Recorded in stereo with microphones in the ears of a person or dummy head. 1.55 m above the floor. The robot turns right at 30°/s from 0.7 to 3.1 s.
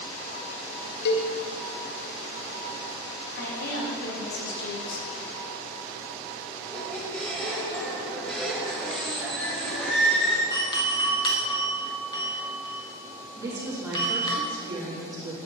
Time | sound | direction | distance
1.1 | a cowbell | 60° left (ahead or behind) | 1.3 m
3.4 | a woman speaking | 65° left (ahead or behind) | 3 m
6.6 | a squeak | 5° left (ahead or behind) | 3.5 m
10.5 | a doorbell | 25° left (ahead or behind) | 1.8 m
13.4 | a woman speaking | 20° right (ahead or behind) | 3.5 m